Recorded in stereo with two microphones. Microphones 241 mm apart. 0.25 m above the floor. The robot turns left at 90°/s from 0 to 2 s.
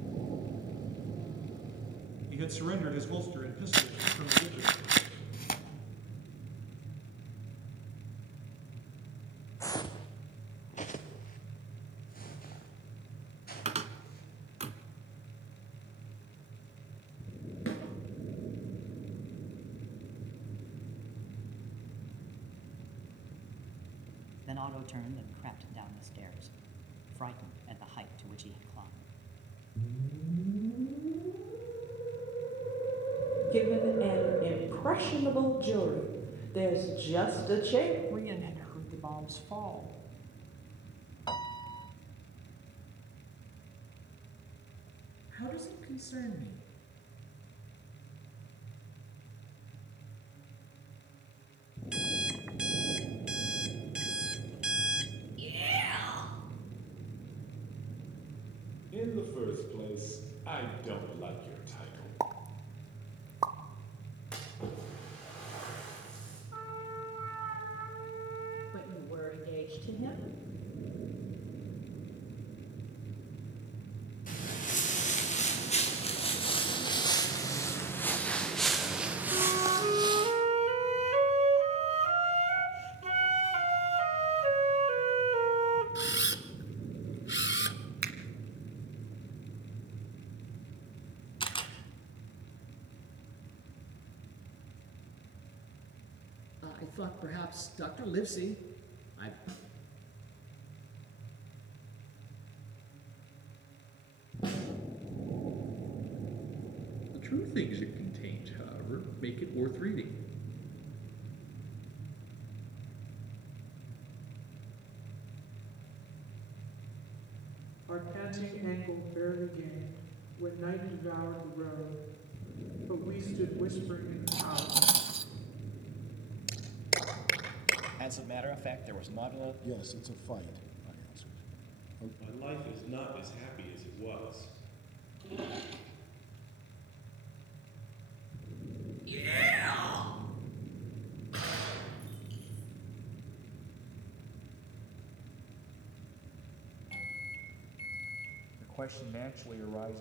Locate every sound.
2.3 s a man speaking: 60° right (ahead or behind), 2.5 m
3.7 s crumpling: 55° right (ahead or behind), 0.6 m
5.3 s tearing paper: 40° left (ahead or behind), 0.8 m
9.6 s footsteps: 10° left (ahead or behind), 1.0 m; by 14.3 s 40° left (ahead or behind), 5.5 m
13.7 s a cupboard door: 30° right (ahead or behind), 1.2 m
17.7 s a snare drum: 65° left (ahead or behind), 3.5 m
24.5 s a man speaking: 30° right (ahead or behind), 1.8 m
29.8 s a whoosh: 20° left (ahead or behind), 3.5 m
33.4 s a woman speaking: 10° left (ahead or behind), 7.5 m
38.1 s a woman speaking: 10° right (ahead or behind), 2.5 m
41.3 s a piano: 20° left (ahead or behind), 0.5 m
45.3 s a man speaking: 45° left (ahead or behind), 4 m
51.9 s an alarm clock: 5° right (ahead or behind), 0.8 m
55.4 s a shout: 70° right (ahead or behind), 5.5 m
58.9 s a man speaking: 5° left (ahead or behind), 8.5 m
62.2 s a pop: 15° right (ahead or behind), 0.6 m
64.3 s a splash: 5° left (ahead or behind), 10 m
66.5 s a trumpet: 85° left, 8 m
68.7 s a woman speaking: 70° left (ahead or behind), 9.5 m
74.3 s footsteps: 35° left (ahead or behind), 6.5 m; by 80.3 s 20° right (ahead or behind), 3.5 m
79.3 s a flute: 30° right (ahead or behind), 1.9 m
86.0 s a camera shutter: 55° left (ahead or behind), 0.9 m
88.0 s a finger snap: 45° right (ahead or behind), 1.8 m
91.4 s a camera shutter: 20° left (ahead or behind), 1.7 m
96.6 s a man speaking: 55° left (ahead or behind), 2.5 m
99.5 s a snare drum: 60° right (ahead or behind), 3 m
104.4 s a snare drum: 20° left (ahead or behind), 8 m
107.1 s a man speaking: 55° left (ahead or behind), 3 m
117.9 s a woman speaking: 75° left (ahead or behind), 10 m
124.3 s cutlery clinking: 25° right (ahead or behind), 1.0 m
126.5 s a clap: 40° left (ahead or behind), 3.5 m
128.0 s a man speaking: 35° right (ahead or behind), 1.4 m
129.6 s a man speaking: 20° left (ahead or behind), 1.3 m
132.2 s a man speaking: 35° left (ahead or behind), 5.5 m
135.2 s a drawer: 25° right (ahead or behind), 4.5 m
139.1 s a shout: 65° right (ahead or behind), 4.5 m
141.3 s a gunshot: 65° left (ahead or behind), 5 m
146.9 s a microwave: 25° left (ahead or behind), 1.6 m
148.6 s a man speaking: 10° left (ahead or behind), 1.6 m